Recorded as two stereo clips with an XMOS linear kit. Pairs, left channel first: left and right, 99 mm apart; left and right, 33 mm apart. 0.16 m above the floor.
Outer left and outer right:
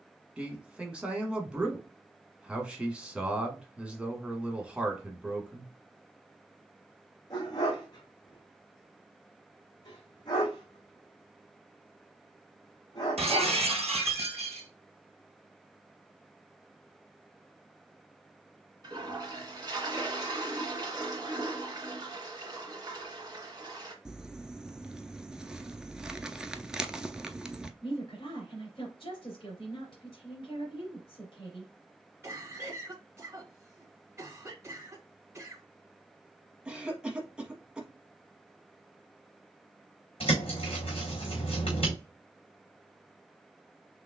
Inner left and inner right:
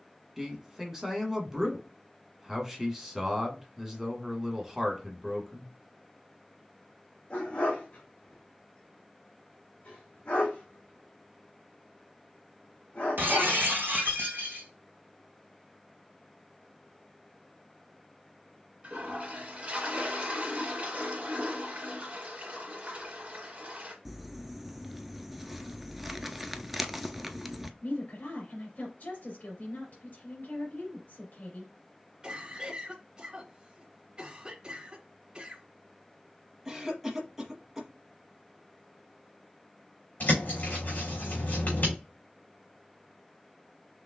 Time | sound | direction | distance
0.4 | a man speaking | 10° right (ahead or behind) | 1.5 m
7.3 | a dog barking | 40° left (ahead or behind) | 3 m
13.2 | breaking glass | 85° right | 2.5 m
18.8 | a toilet flushing | 40° right (ahead or behind) | 1.9 m
24.1 | crumpling | 5° right (ahead or behind) | 0.5 m
27.8 | a woman speaking | 50° left (ahead or behind) | 3 m
32.2 | a cough | 30° right (ahead or behind) | 2 m
36.6 | a cough | 10° right (ahead or behind) | 1.1 m
40.2 | a bird | 60° left (ahead or behind) | 3 m